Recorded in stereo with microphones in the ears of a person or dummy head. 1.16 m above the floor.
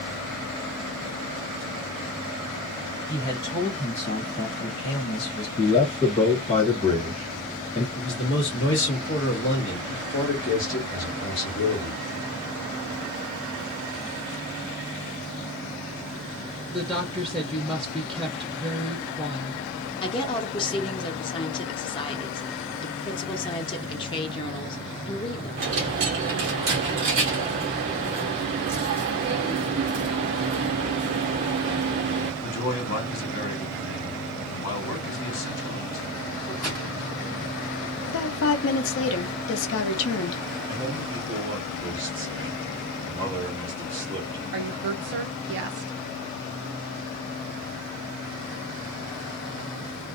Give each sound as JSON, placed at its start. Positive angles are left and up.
{"t": 3.1, "sound": "a man speaking", "side_deg": 15, "distance_m": 1.3}
{"t": 5.6, "sound": "a man speaking", "side_deg": 35, "distance_m": 1.1}
{"t": 8.0, "sound": "a man speaking", "side_deg": 60, "distance_m": 1.1}
{"t": 9.9, "sound": "a man speaking", "side_deg": 60, "distance_m": 1.2}
{"t": 16.7, "sound": "a woman speaking", "side_deg": 0, "distance_m": 0.6}
{"t": 20.0, "sound": "a woman speaking", "side_deg": 25, "distance_m": 0.8}
{"t": 25.6, "sound": "a dropped coin", "side_deg": -30, "distance_m": 0.6}
{"t": 32.4, "sound": "a man speaking", "side_deg": 65, "distance_m": 1.5}
{"t": 36.6, "sound": "a gunshot", "side_deg": 10, "distance_m": 1.6}
{"t": 38.1, "sound": "a woman speaking", "side_deg": 70, "distance_m": 0.7}
{"t": 40.7, "sound": "a man speaking", "side_deg": -20, "distance_m": 1.2}
{"t": 44.5, "sound": "a woman speaking", "side_deg": -50, "distance_m": 0.5}